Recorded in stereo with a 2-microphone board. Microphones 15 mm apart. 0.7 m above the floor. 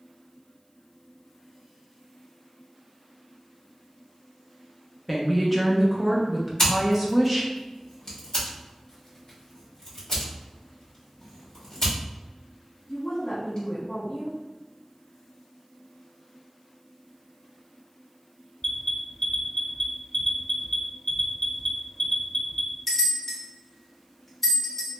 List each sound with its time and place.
5.1 s a woman speaking: 5° right (ahead or behind), 0.5 m
6.6 s scissors: 30° left (ahead or behind), 1.6 m
12.9 s a woman speaking: 45° left (ahead or behind), 1.0 m
18.6 s an alarm: 65° left (ahead or behind), 0.6 m
22.9 s a bell: 5° left (ahead or behind), 1.9 m